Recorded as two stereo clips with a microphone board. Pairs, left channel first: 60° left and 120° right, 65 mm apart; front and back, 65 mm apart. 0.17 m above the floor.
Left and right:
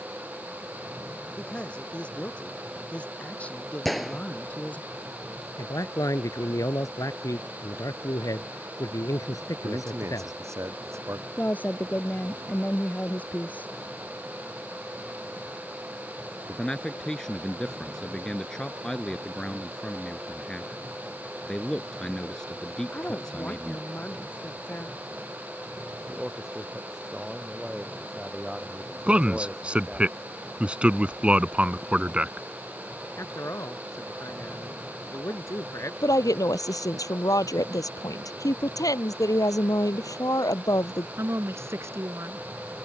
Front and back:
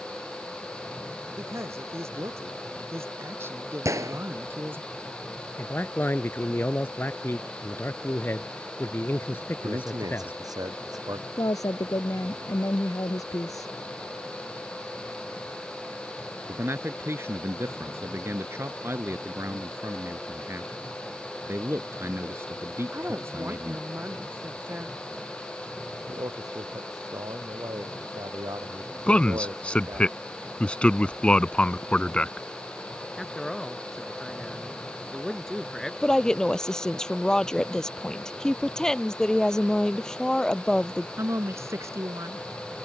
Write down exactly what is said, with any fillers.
Because it feels guilty. His action feels wrong. It feels A black line between the almost black beak and the dark blue head would be inconspicuous at the Brilliant best. He said, spark. Well said, the good man, and then he held his peace. With an affectation of indifference, I began to chop idly at the ground in front of me with my hammer. They looked, I noticed, at the deep I don't cuts I want made your in money, Victor. The orchestra kept strolling away while the autumn music Guns, said Pitt, who stood with blood upon the quarter-deck. After all, said the kind animal, it wouldn't do for everyone. But I get no assistance from Roger at this point. He pretends that he has a mind far above the... I'm only sixty-one.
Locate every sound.
1.4 s a man speaking: 130° left; by 4.8 s 125° left
3.9 s a gunshot: 145° left
5.6 s a man speaking: 50° left
9.6 s a man speaking: 165° right
11.4 s a woman speaking: 5° right
16.5 s a man speaking: 135° left
22.9 s a woman speaking: 120° left
26.1 s a man speaking: 155° left
29.1 s a man speaking: 65° right
33.2 s a man speaking: 80° left
36.0 s a woman speaking: 80° left
41.2 s a woman speaking: 155° right